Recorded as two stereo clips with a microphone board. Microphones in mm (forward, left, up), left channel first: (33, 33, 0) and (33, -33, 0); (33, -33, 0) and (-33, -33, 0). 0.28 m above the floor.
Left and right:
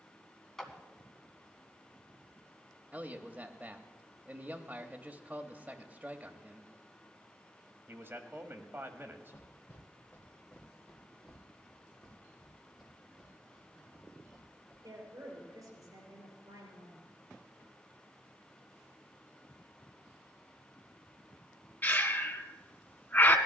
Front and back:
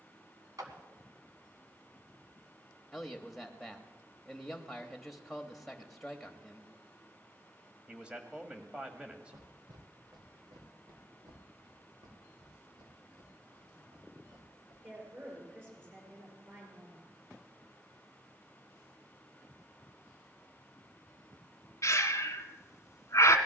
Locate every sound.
0.6 s a clap: 170° left, 1.8 m
2.9 s a man speaking: 85° right, 1.0 m
7.9 s a man speaking: 115° right, 1.4 m
9.3 s footsteps: 145° left, 2.5 m; by 14.7 s 175° right, 8 m
14.8 s a woman speaking: 120° right, 6 m
21.8 s breathing: 30° left, 1.6 m